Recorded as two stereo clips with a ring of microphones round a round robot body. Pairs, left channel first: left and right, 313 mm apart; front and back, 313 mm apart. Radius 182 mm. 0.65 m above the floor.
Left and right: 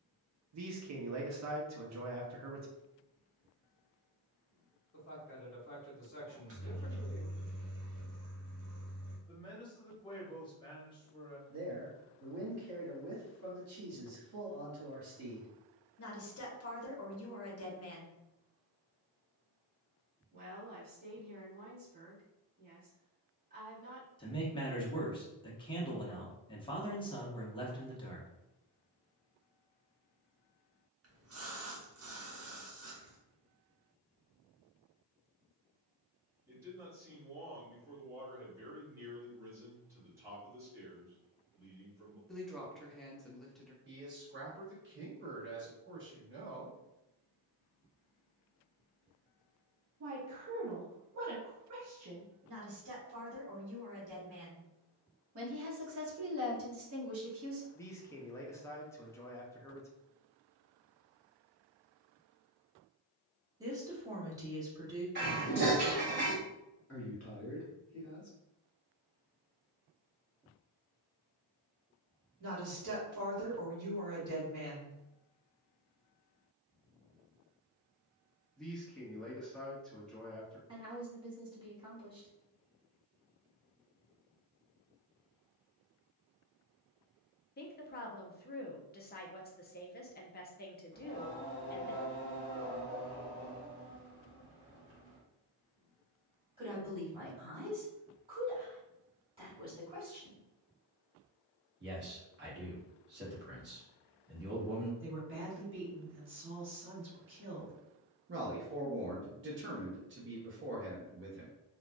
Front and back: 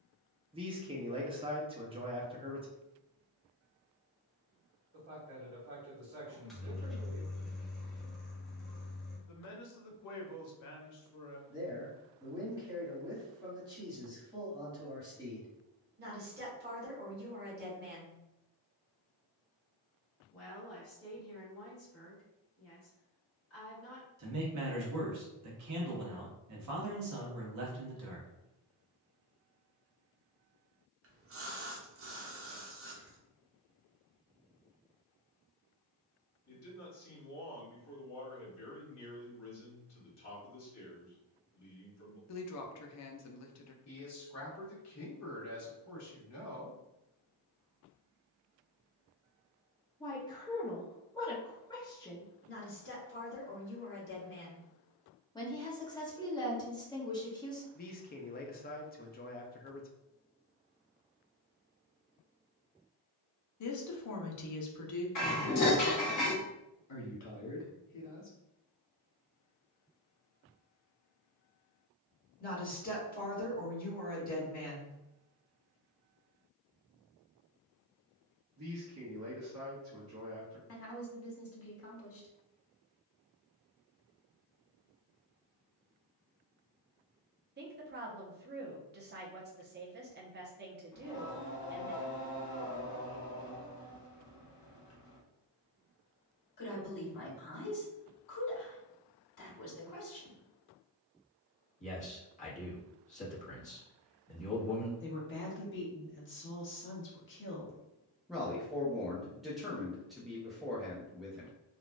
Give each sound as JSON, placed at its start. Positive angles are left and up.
{"t": 0.5, "sound": "a man speaking", "azimuth_deg": -110, "distance_m": 0.8}
{"t": 4.9, "sound": "a man speaking", "azimuth_deg": 135, "distance_m": 1.4}
{"t": 6.3, "sound": "a microwave", "azimuth_deg": -90, "distance_m": 1.1}
{"t": 9.3, "sound": "a man speaking", "azimuth_deg": 15, "distance_m": 0.9}
{"t": 11.5, "sound": "a man speaking", "azimuth_deg": -100, "distance_m": 1.6}
{"t": 16.0, "sound": "a woman speaking", "azimuth_deg": 125, "distance_m": 1.1}
{"t": 20.3, "sound": "a woman speaking", "azimuth_deg": -30, "distance_m": 1.8}
{"t": 24.2, "sound": "a man speaking", "azimuth_deg": 165, "distance_m": 1.2}
{"t": 31.0, "sound": "a splash", "azimuth_deg": -135, "distance_m": 1.0}
{"t": 36.5, "sound": "a man speaking", "azimuth_deg": -10, "distance_m": 1.8}
{"t": 42.3, "sound": "a woman speaking", "azimuth_deg": 0, "distance_m": 0.7}
{"t": 43.9, "sound": "a man speaking", "azimuth_deg": -35, "distance_m": 1.7}
{"t": 50.0, "sound": "a woman speaking", "azimuth_deg": -75, "distance_m": 0.8}
{"t": 52.5, "sound": "a woman speaking", "azimuth_deg": -50, "distance_m": 1.8}
{"t": 55.4, "sound": "a woman speaking", "azimuth_deg": -75, "distance_m": 1.2}
{"t": 57.8, "sound": "a man speaking", "azimuth_deg": 15, "distance_m": 0.5}
{"t": 63.6, "sound": "a woman speaking", "azimuth_deg": -15, "distance_m": 0.9}
{"t": 65.2, "sound": "dishes clattering", "azimuth_deg": -30, "distance_m": 1.6}
{"t": 66.9, "sound": "a man speaking", "azimuth_deg": 5, "distance_m": 1.4}
{"t": 72.4, "sound": "a woman speaking", "azimuth_deg": -60, "distance_m": 1.8}
{"t": 78.6, "sound": "a man speaking", "azimuth_deg": 175, "distance_m": 1.3}
{"t": 80.7, "sound": "a woman speaking", "azimuth_deg": -20, "distance_m": 1.5}
{"t": 87.6, "sound": "a woman speaking", "azimuth_deg": 140, "distance_m": 0.9}
{"t": 90.9, "sound": "singing", "azimuth_deg": -35, "distance_m": 1.3}
{"t": 96.6, "sound": "a woman speaking", "azimuth_deg": -15, "distance_m": 2.0}
{"t": 101.8, "sound": "a man speaking", "azimuth_deg": -55, "distance_m": 1.4}
{"t": 105.0, "sound": "a woman speaking", "azimuth_deg": -45, "distance_m": 1.6}
{"t": 108.3, "sound": "a man speaking", "azimuth_deg": -90, "distance_m": 0.9}